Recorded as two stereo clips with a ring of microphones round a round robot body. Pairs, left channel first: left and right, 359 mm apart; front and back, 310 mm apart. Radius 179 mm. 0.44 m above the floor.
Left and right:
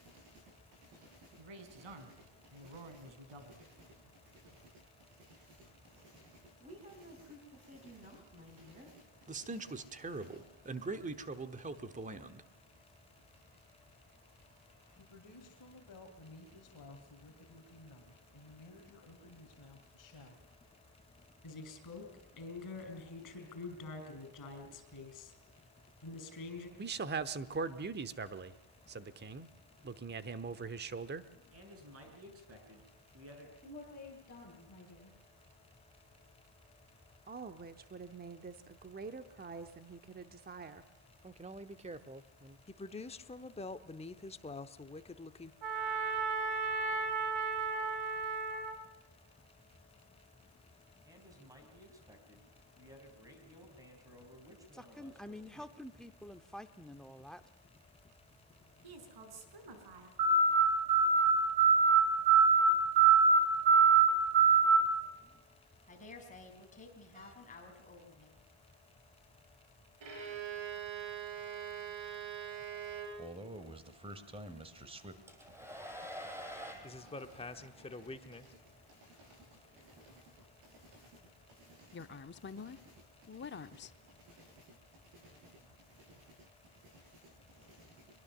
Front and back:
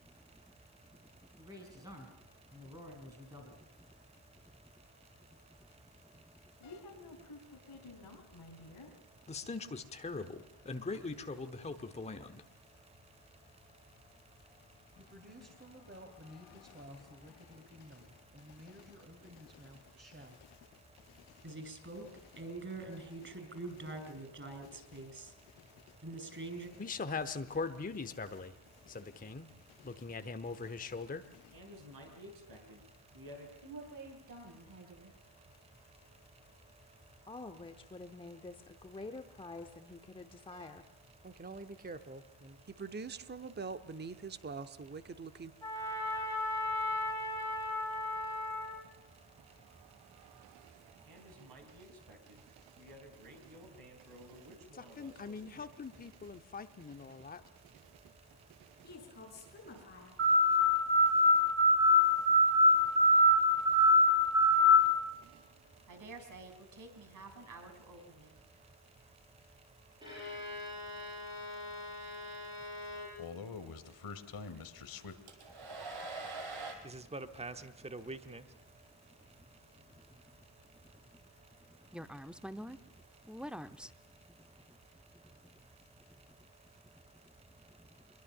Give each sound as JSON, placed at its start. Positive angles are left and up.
{"t": 1.4, "sound": "a man speaking", "azimuth_deg": -100, "distance_m": 3.5}
{"t": 6.6, "sound": "a woman speaking", "azimuth_deg": -20, "distance_m": 4.0}
{"t": 9.3, "sound": "a man speaking", "azimuth_deg": -45, "distance_m": 1.2}
{"t": 15.0, "sound": "a woman speaking", "azimuth_deg": 125, "distance_m": 2.5}
{"t": 21.4, "sound": "a woman speaking", "azimuth_deg": 130, "distance_m": 6.0}
{"t": 26.8, "sound": "a man speaking", "azimuth_deg": -50, "distance_m": 0.9}
{"t": 31.5, "sound": "a man speaking", "azimuth_deg": -145, "distance_m": 6.0}
{"t": 33.6, "sound": "a woman speaking", "azimuth_deg": 155, "distance_m": 9.0}
{"t": 37.3, "sound": "a woman speaking", "azimuth_deg": -60, "distance_m": 0.8}
{"t": 41.2, "sound": "a man speaking", "azimuth_deg": -145, "distance_m": 0.8}
{"t": 42.7, "sound": "a woman speaking", "azimuth_deg": 150, "distance_m": 0.8}
{"t": 45.6, "sound": "a trumpet", "azimuth_deg": -80, "distance_m": 3.0}
{"t": 51.0, "sound": "a man speaking", "azimuth_deg": -170, "distance_m": 4.0}
{"t": 54.7, "sound": "a woman speaking", "azimuth_deg": 5, "distance_m": 0.7}
{"t": 58.8, "sound": "a woman speaking", "azimuth_deg": -65, "distance_m": 5.0}
{"t": 60.2, "sound": "a siren", "azimuth_deg": -120, "distance_m": 7.5}
{"t": 65.9, "sound": "a woman speaking", "azimuth_deg": 160, "distance_m": 4.5}
{"t": 70.0, "sound": "a violin", "azimuth_deg": -100, "distance_m": 7.5}
{"t": 73.2, "sound": "a man speaking", "azimuth_deg": -15, "distance_m": 1.8}
{"t": 75.3, "sound": "a hair dryer", "azimuth_deg": -175, "distance_m": 3.0}
{"t": 76.8, "sound": "a man speaking", "azimuth_deg": 140, "distance_m": 1.1}
{"t": 81.9, "sound": "a woman speaking", "azimuth_deg": 95, "distance_m": 0.7}